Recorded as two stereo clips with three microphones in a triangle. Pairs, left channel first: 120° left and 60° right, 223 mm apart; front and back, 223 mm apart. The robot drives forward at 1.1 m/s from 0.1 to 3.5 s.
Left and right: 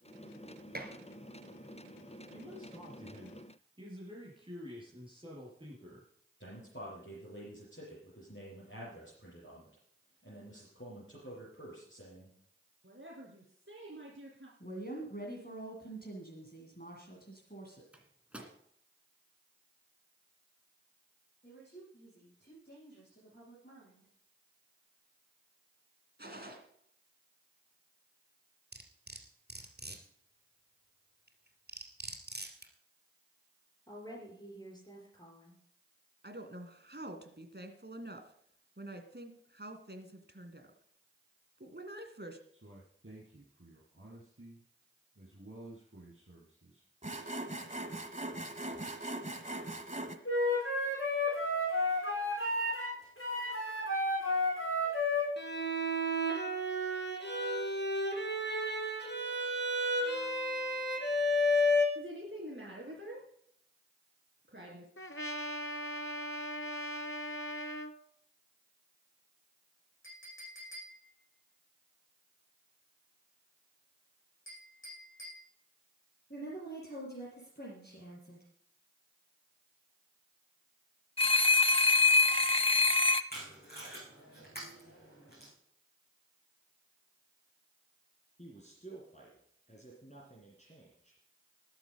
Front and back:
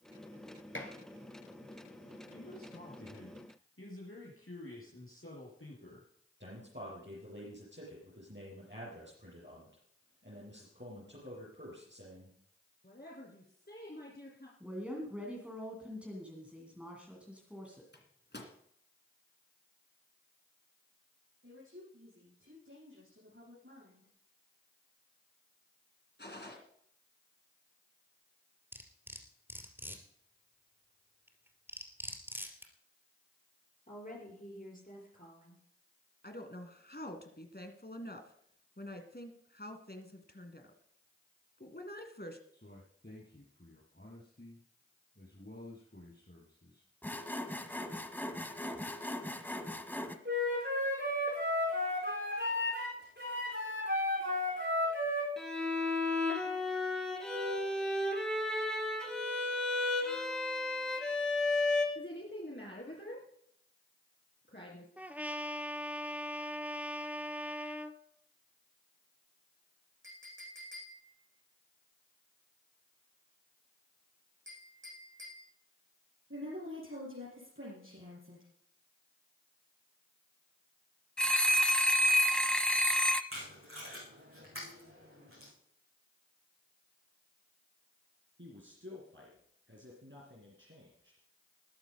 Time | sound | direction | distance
0.8 | dishes clattering | 15° right | 2.5 m
2.3 | a man speaking | 5° left | 6 m
6.4 | a man speaking | 150° left | 5.5 m
12.8 | a woman speaking | 40° right | 2.5 m
14.6 | a woman speaking | 100° left | 2 m
17.9 | a microwave | 25° left | 2.5 m
21.4 | a woman speaking | 160° left | 10 m
26.2 | a gunshot | 25° right | 2.5 m
28.7 | cutlery clinking | 100° right | 2.5 m
33.9 | a woman speaking | 50° left | 5 m
36.2 | a woman speaking | 30° right | 1.9 m
42.5 | a man speaking | 40° right | 5 m
47.0 | sawing | 75° right | 1.3 m
50.2 | a flute | 145° left | 7.5 m
55.4 | a violin | 90° left | 3.5 m
62.0 | a woman speaking | 30° right | 3.5 m
65.0 | a trumpet | 95° left | 0.8 m
70.0 | a clink | 150° left | 9.5 m
76.3 | a woman speaking | 160° left | 4.5 m
81.2 | a phone ringing | 85° left | 0.6 m
83.3 | tape being pulled | 165° left | 9 m
88.4 | a man speaking | 170° left | 2.5 m